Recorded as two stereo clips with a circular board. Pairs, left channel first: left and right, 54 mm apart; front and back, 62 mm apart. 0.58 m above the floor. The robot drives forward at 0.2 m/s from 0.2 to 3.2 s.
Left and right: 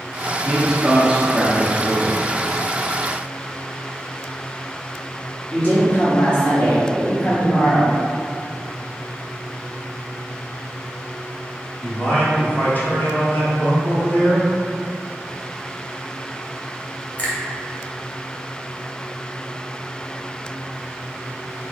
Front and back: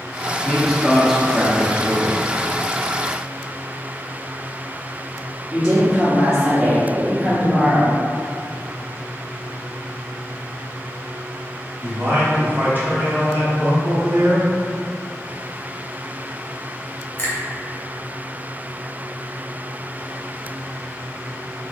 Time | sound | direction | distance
0.5 | a man speaking | 65° right | 0.6 m
5.5 | a woman speaking | 110° left | 0.7 m
11.8 | a man speaking | 135° left | 0.9 m
17.2 | a finger snap | 40° left | 0.9 m